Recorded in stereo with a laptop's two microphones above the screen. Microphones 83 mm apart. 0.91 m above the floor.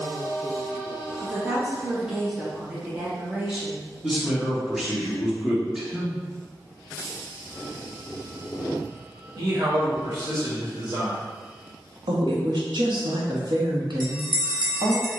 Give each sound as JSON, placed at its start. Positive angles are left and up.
{"t": 1.2, "sound": "a woman speaking", "side_deg": -10, "distance_m": 0.8}
{"t": 4.0, "sound": "a man speaking", "side_deg": 0, "distance_m": 1.1}
{"t": 9.4, "sound": "a man speaking", "side_deg": -50, "distance_m": 1.4}
{"t": 12.1, "sound": "a woman speaking", "side_deg": -70, "distance_m": 1.1}
{"t": 14.0, "sound": "a bell", "side_deg": -55, "distance_m": 0.9}